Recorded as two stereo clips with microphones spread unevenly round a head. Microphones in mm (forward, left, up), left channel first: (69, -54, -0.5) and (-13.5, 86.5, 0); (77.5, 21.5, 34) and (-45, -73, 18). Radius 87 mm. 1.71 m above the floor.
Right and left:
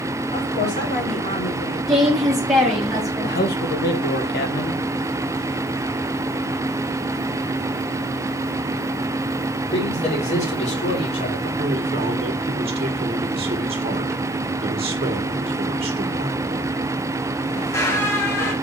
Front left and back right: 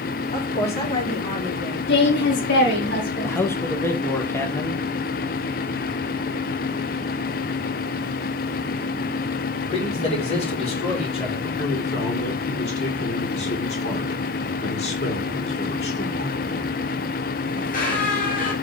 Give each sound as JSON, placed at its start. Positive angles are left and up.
{"t": 0.3, "sound": "a woman speaking", "azimuth_deg": -15, "distance_m": 4.5}
{"t": 1.9, "sound": "a woman speaking", "azimuth_deg": 30, "distance_m": 3.0}
{"t": 3.2, "sound": "a man speaking", "azimuth_deg": -35, "distance_m": 1.7}
{"t": 9.7, "sound": "a man speaking", "azimuth_deg": -15, "distance_m": 4.5}
{"t": 11.6, "sound": "a man speaking", "azimuth_deg": 70, "distance_m": 1.5}
{"t": 17.5, "sound": "a squeak", "azimuth_deg": 10, "distance_m": 2.5}